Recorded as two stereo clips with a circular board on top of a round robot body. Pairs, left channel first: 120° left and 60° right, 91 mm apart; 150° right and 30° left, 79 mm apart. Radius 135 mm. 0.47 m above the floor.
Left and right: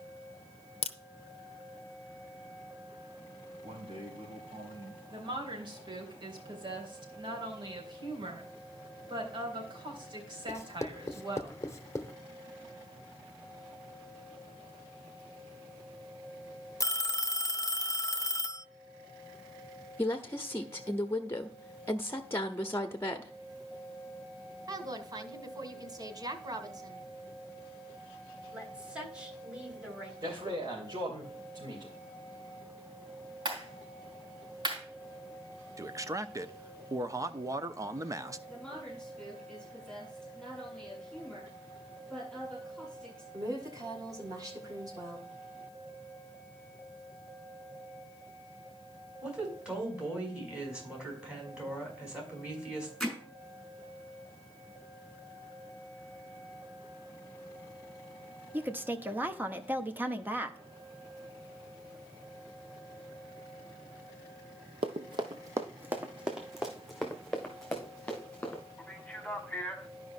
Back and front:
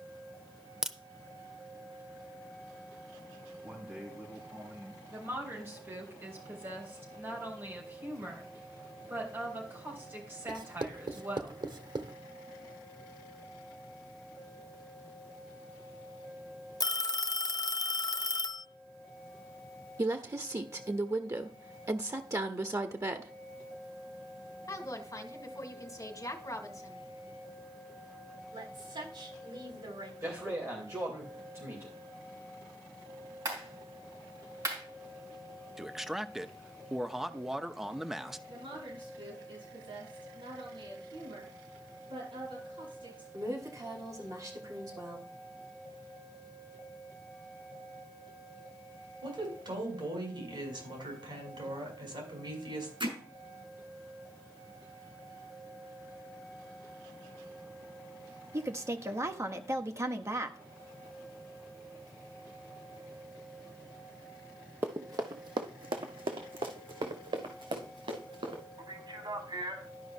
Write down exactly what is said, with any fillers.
One day we will find. The modern spook is possessed not only of humor, but of a caustic satire as well. He left his seat in the window and sat down beside the bed. I'll go and find him before you can say Jack Robinson. Let such leave the ring. Jeffrey and Jordan to meet him. To extract it, pour hot water on the mast. The modern spook is possessed not only of humor, but of a caustic... Remove the kernels and mash the prunes well. What a dull boy he is, muttered Pandora as Epimetheus... You could stake your life on it. They'll be coming back.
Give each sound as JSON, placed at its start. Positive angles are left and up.
{"t": 0.8, "sound": "a crack", "azimuth_deg": 110, "distance_m": 0.6}
{"t": 3.6, "sound": "a man speaking", "azimuth_deg": -35, "distance_m": 3.0}
{"t": 5.1, "sound": "a woman speaking", "azimuth_deg": -30, "distance_m": 3.5}
{"t": 10.5, "sound": "writing", "azimuth_deg": 60, "distance_m": 0.9}
{"t": 16.8, "sound": "a phone ringing", "azimuth_deg": 175, "distance_m": 0.7}
{"t": 20.0, "sound": "a woman speaking", "azimuth_deg": 65, "distance_m": 1.0}
{"t": 24.7, "sound": "a woman speaking", "azimuth_deg": -105, "distance_m": 1.8}
{"t": 28.5, "sound": "a woman speaking", "azimuth_deg": 20, "distance_m": 3.5}
{"t": 30.2, "sound": "a man speaking", "azimuth_deg": -25, "distance_m": 3.5}
{"t": 33.5, "sound": "a clap", "azimuth_deg": -20, "distance_m": 4.5}
{"t": 35.8, "sound": "a man speaking", "azimuth_deg": -55, "distance_m": 0.9}
{"t": 38.5, "sound": "a woman speaking", "azimuth_deg": 35, "distance_m": 7.0}
{"t": 43.3, "sound": "a woman speaking", "azimuth_deg": -10, "distance_m": 4.0}
{"t": 49.2, "sound": "a woman speaking", "azimuth_deg": 20, "distance_m": 5.5}
{"t": 53.0, "sound": "hammering", "azimuth_deg": 35, "distance_m": 6.0}
{"t": 58.5, "sound": "a woman speaking", "azimuth_deg": 0, "distance_m": 1.3}
{"t": 64.8, "sound": "running footsteps", "azimuth_deg": -40, "distance_m": 0.9}
{"t": 68.8, "sound": "a man speaking", "azimuth_deg": 40, "distance_m": 2.5}